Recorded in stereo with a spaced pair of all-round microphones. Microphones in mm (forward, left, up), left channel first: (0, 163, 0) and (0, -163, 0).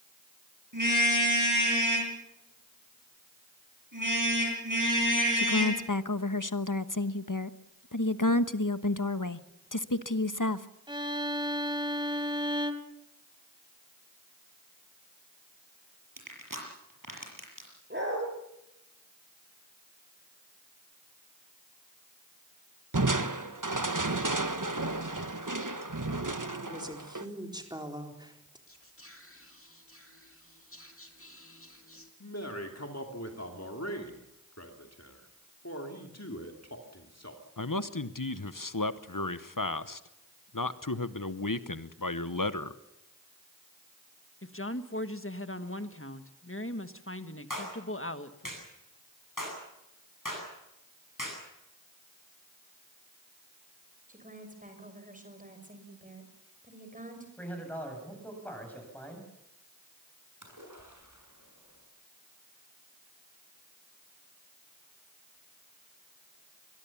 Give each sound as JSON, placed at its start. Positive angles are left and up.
{"t": 0.7, "sound": "a car horn", "side_deg": -70, "distance_m": 10.0}
{"t": 5.4, "sound": "a woman speaking", "side_deg": 70, "distance_m": 1.2}
{"t": 10.9, "sound": "a violin", "side_deg": -15, "distance_m": 1.6}
{"t": 16.2, "sound": "crushing", "side_deg": -80, "distance_m": 6.0}
{"t": 17.9, "sound": "a dog barking", "side_deg": -35, "distance_m": 8.0}
{"t": 22.9, "sound": "crushing", "side_deg": -70, "distance_m": 1.3}
{"t": 26.6, "sound": "a woman speaking", "side_deg": -15, "distance_m": 4.0}
{"t": 28.7, "sound": "whispering", "side_deg": 40, "distance_m": 2.0}
{"t": 32.2, "sound": "a man speaking", "side_deg": 50, "distance_m": 2.5}
{"t": 37.6, "sound": "a man speaking", "side_deg": 75, "distance_m": 1.0}
{"t": 44.4, "sound": "a woman speaking", "side_deg": 40, "distance_m": 1.5}
{"t": 47.5, "sound": "a clap", "side_deg": 75, "distance_m": 9.0}
{"t": 54.1, "sound": "a woman speaking", "side_deg": -25, "distance_m": 6.0}
{"t": 57.4, "sound": "a man speaking", "side_deg": 5, "distance_m": 8.0}
{"t": 60.4, "sound": "a splash", "side_deg": -65, "distance_m": 7.0}